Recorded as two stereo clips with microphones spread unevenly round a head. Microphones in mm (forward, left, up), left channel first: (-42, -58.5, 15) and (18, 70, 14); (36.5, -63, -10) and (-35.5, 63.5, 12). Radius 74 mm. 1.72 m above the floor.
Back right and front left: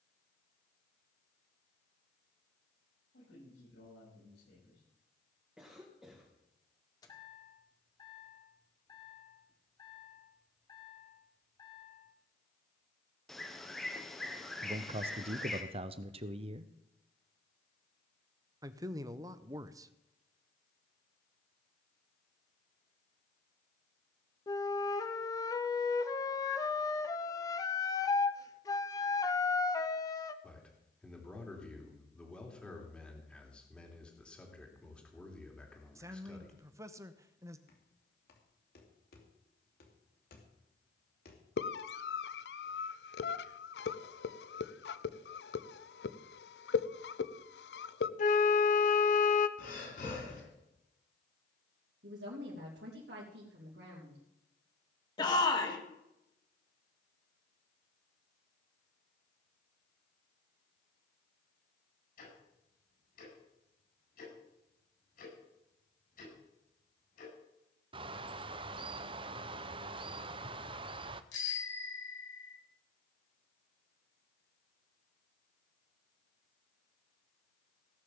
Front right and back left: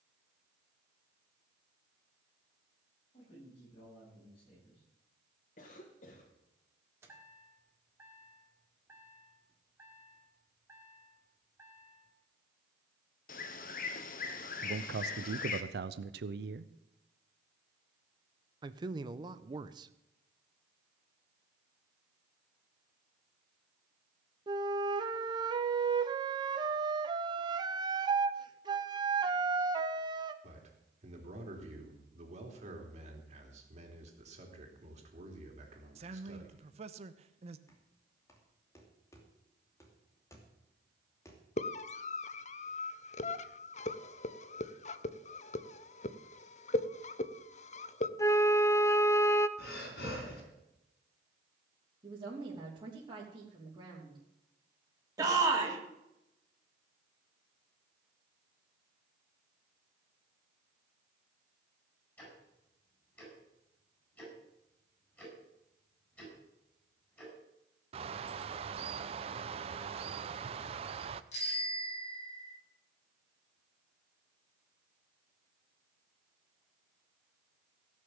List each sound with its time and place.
3.1 s a man speaking: 115° right, 9 m
5.6 s a cough: 20° right, 1.7 m
7.0 s a chime: 175° right, 2 m
13.3 s a bird: 25° right, 1.2 m
14.6 s a man speaking: 115° left, 0.7 m
18.6 s a man speaking: 115° left, 0.6 m
24.5 s a flute: straight behind, 0.9 m
30.4 s a man speaking: 160° left, 3 m
36.0 s a man speaking: 130° left, 0.9 m
37.7 s knocking: 135° right, 2.5 m
41.6 s a scream: 105° right, 0.8 m
48.2 s a flute: 135° right, 0.6 m
49.6 s breathing: 85° right, 4.5 m
52.0 s a woman speaking: 60° left, 3 m
55.2 s a shout: 175° right, 3 m
62.2 s ticking: 140° right, 8 m
67.9 s a bird: 110° left, 0.6 m
71.3 s a bicycle bell: 105° right, 5.5 m